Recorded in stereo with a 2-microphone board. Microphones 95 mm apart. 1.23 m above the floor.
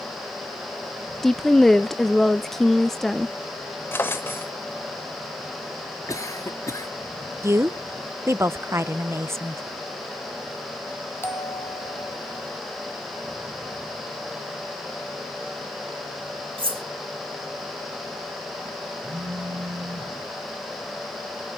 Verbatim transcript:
Deeply moved as well as keenly stung. You? We both cried in amazement.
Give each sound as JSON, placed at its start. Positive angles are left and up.
{"t": 1.2, "sound": "a woman speaking", "side_deg": 5, "distance_m": 1.0}
{"t": 3.9, "sound": "a drawer", "side_deg": 25, "distance_m": 1.0}
{"t": 6.1, "sound": "a cough", "side_deg": 35, "distance_m": 2.5}
{"t": 7.4, "sound": "a woman speaking", "side_deg": -30, "distance_m": 0.8}
{"t": 11.2, "sound": "a bell", "side_deg": 25, "distance_m": 2.0}
{"t": 16.6, "sound": "cutlery clinking", "side_deg": -75, "distance_m": 2.0}
{"t": 19.0, "sound": "a phone buzzing", "side_deg": -65, "distance_m": 4.5}